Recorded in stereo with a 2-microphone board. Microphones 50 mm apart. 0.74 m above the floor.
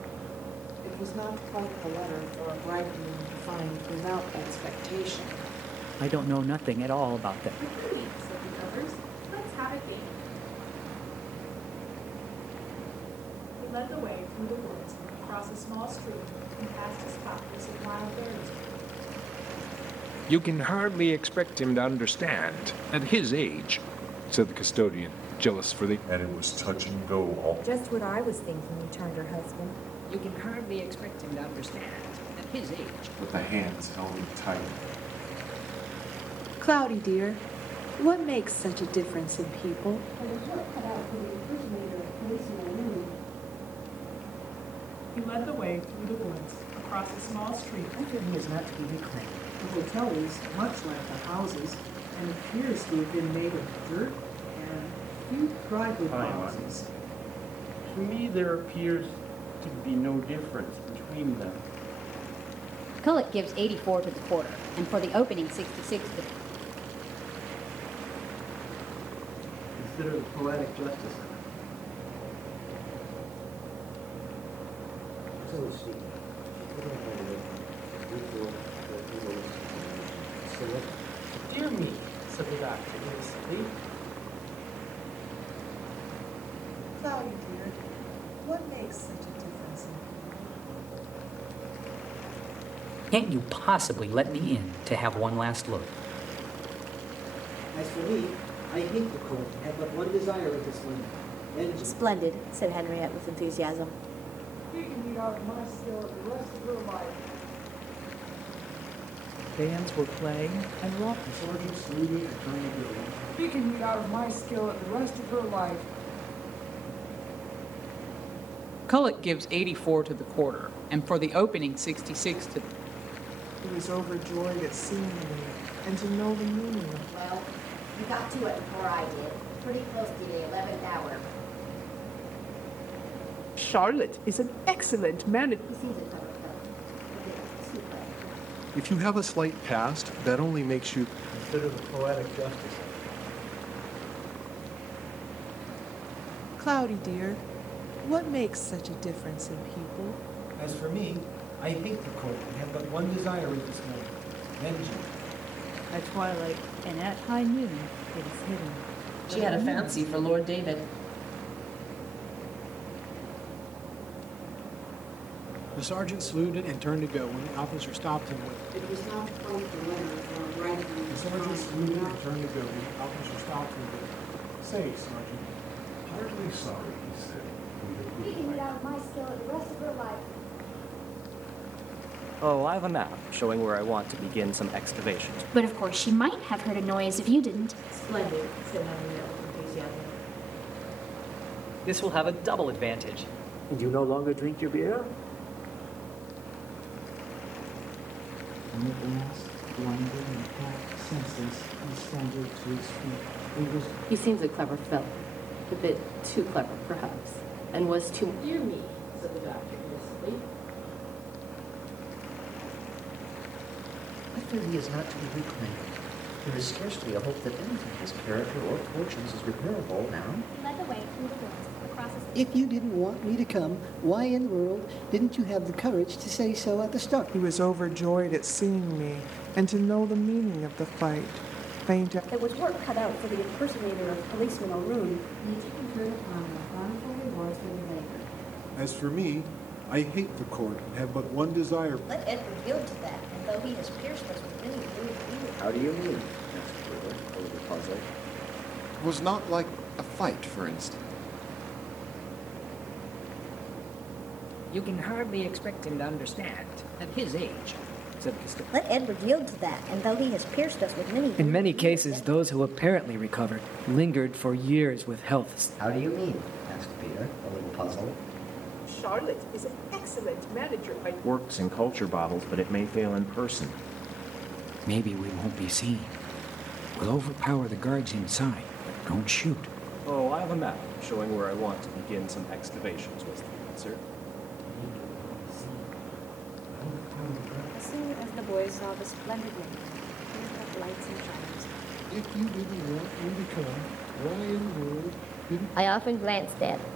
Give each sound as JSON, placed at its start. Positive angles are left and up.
{"t": 0.8, "sound": "a woman speaking", "side_deg": -75, "distance_m": 7.0}
{"t": 6.0, "sound": "a man speaking", "side_deg": -40, "distance_m": 0.5}
{"t": 7.6, "sound": "a woman speaking", "side_deg": -75, "distance_m": 8.0}
{"t": 13.6, "sound": "a woman speaking", "side_deg": -85, "distance_m": 7.5}
{"t": 20.3, "sound": "a man speaking", "side_deg": 25, "distance_m": 0.5}
{"t": 26.1, "sound": "a man speaking", "side_deg": -80, "distance_m": 2.5}
{"t": 27.6, "sound": "a woman speaking", "side_deg": 55, "distance_m": 2.5}
{"t": 30.1, "sound": "a man speaking", "side_deg": 5, "distance_m": 1.4}
{"t": 33.2, "sound": "a man speaking", "side_deg": -65, "distance_m": 5.5}
{"t": 36.6, "sound": "a woman speaking", "side_deg": 30, "distance_m": 1.3}
{"t": 40.2, "sound": "a woman speaking", "side_deg": -80, "distance_m": 6.5}
{"t": 45.1, "sound": "a woman speaking", "side_deg": 35, "distance_m": 4.0}
{"t": 48.0, "sound": "a man speaking", "side_deg": -50, "distance_m": 4.0}
{"t": 49.6, "sound": "a woman speaking", "side_deg": -70, "distance_m": 6.5}
{"t": 56.1, "sound": "a man speaking", "side_deg": -30, "distance_m": 3.5}
{"t": 63.0, "sound": "a woman speaking", "side_deg": 0, "distance_m": 0.8}
{"t": 69.6, "sound": "a man speaking", "side_deg": 20, "distance_m": 7.0}
{"t": 75.4, "sound": "a man speaking", "side_deg": -60, "distance_m": 2.5}
{"t": 81.5, "sound": "a woman speaking", "side_deg": -60, "distance_m": 2.5}
{"t": 87.0, "sound": "a woman speaking", "side_deg": -80, "distance_m": 5.0}
{"t": 93.1, "sound": "a man speaking", "side_deg": 0, "distance_m": 1.2}
{"t": 97.7, "sound": "a man speaking", "side_deg": 10, "distance_m": 7.0}
{"t": 101.8, "sound": "a woman speaking", "side_deg": -55, "distance_m": 1.3}
{"t": 104.7, "sound": "a woman speaking", "side_deg": -20, "distance_m": 3.5}
{"t": 109.6, "sound": "a woman speaking", "side_deg": 30, "distance_m": 0.7}
{"t": 111.2, "sound": "a man speaking", "side_deg": -35, "distance_m": 5.5}
{"t": 113.4, "sound": "a woman speaking", "side_deg": -35, "distance_m": 5.0}
{"t": 118.9, "sound": "a woman speaking", "side_deg": -10, "distance_m": 0.8}
{"t": 123.6, "sound": "a woman speaking", "side_deg": 0, "distance_m": 2.0}
{"t": 127.1, "sound": "a woman speaking", "side_deg": -70, "distance_m": 8.0}
{"t": 133.6, "sound": "a woman speaking", "side_deg": 35, "distance_m": 0.8}
{"t": 135.7, "sound": "a woman speaking", "side_deg": -65, "distance_m": 8.0}
{"t": 138.8, "sound": "a man speaking", "side_deg": 10, "distance_m": 0.6}
{"t": 141.2, "sound": "a man speaking", "side_deg": -10, "distance_m": 3.0}
{"t": 146.6, "sound": "a woman speaking", "side_deg": -5, "distance_m": 0.6}
{"t": 150.6, "sound": "a man speaking", "side_deg": -30, "distance_m": 4.0}
{"t": 155.9, "sound": "a woman speaking", "side_deg": -30, "distance_m": 1.0}
{"t": 159.3, "sound": "a woman speaking", "side_deg": 0, "distance_m": 4.5}
{"t": 165.8, "sound": "a man speaking", "side_deg": -10, "distance_m": 0.8}
{"t": 168.7, "sound": "a woman speaking", "side_deg": 10, "distance_m": 9.5}
{"t": 171.1, "sound": "a man speaking", "side_deg": -60, "distance_m": 4.5}
{"t": 176.1, "sound": "a man speaking", "side_deg": -25, "distance_m": 9.0}
{"t": 178.2, "sound": "a woman speaking", "side_deg": 5, "distance_m": 4.0}
{"t": 182.4, "sound": "a man speaking", "side_deg": -40, "distance_m": 0.5}
{"t": 185.5, "sound": "a woman speaking", "side_deg": 0, "distance_m": 1.0}
{"t": 187.9, "sound": "a woman speaking", "side_deg": -10, "distance_m": 9.5}
{"t": 191.9, "sound": "a man speaking", "side_deg": -25, "distance_m": 1.3}
{"t": 193.7, "sound": "a man speaking", "side_deg": 65, "distance_m": 1.6}
{"t": 198.7, "sound": "a man speaking", "side_deg": 15, "distance_m": 2.5}
{"t": 204.1, "sound": "a woman speaking", "side_deg": -40, "distance_m": 1.8}
{"t": 208.4, "sound": "a woman speaking", "side_deg": -30, "distance_m": 9.5}
{"t": 214.3, "sound": "a man speaking", "side_deg": -5, "distance_m": 4.0}
{"t": 220.5, "sound": "a woman speaking", "side_deg": 20, "distance_m": 2.5}
{"t": 222.3, "sound": "a man speaking", "side_deg": -5, "distance_m": 1.1}
{"t": 227.3, "sound": "a woman speaking", "side_deg": 0, "distance_m": 0.5}
{"t": 232.3, "sound": "a woman speaking", "side_deg": 45, "distance_m": 2.0}
{"t": 235.4, "sound": "a woman speaking", "side_deg": -60, "distance_m": 6.0}
{"t": 238.8, "sound": "a man speaking", "side_deg": -50, "distance_m": 1.3}
{"t": 242.1, "sound": "a woman speaking", "side_deg": 0, "distance_m": 4.5}
{"t": 245.6, "sound": "a man speaking", "side_deg": 60, "distance_m": 1.8}
{"t": 249.0, "sound": "a man speaking", "side_deg": 0, "distance_m": 0.8}
{"t": 254.7, "sound": "a man speaking", "side_deg": 30, "distance_m": 0.9}
{"t": 258.7, "sound": "a woman speaking", "side_deg": -50, "distance_m": 1.0}
{"t": 261.4, "sound": "a man speaking", "side_deg": -25, "distance_m": 0.6}
{"t": 265.8, "sound": "a man speaking", "side_deg": -15, "distance_m": 4.0}
{"t": 268.9, "sound": "a woman speaking", "side_deg": 55, "distance_m": 2.5}
{"t": 271.2, "sound": "a man speaking", "side_deg": 30, "distance_m": 0.8}
{"t": 274.9, "sound": "a man speaking", "side_deg": 15, "distance_m": 0.8}
{"t": 280.1, "sound": "a man speaking", "side_deg": 10, "distance_m": 1.2}
{"t": 284.7, "sound": "a man speaking", "side_deg": -80, "distance_m": 4.5}
{"t": 287.7, "sound": "a woman speaking", "side_deg": 55, "distance_m": 1.7}
{"t": 292.1, "sound": "a man speaking", "side_deg": 15, "distance_m": 2.0}
{"t": 295.8, "sound": "a woman speaking", "side_deg": 25, "distance_m": 0.7}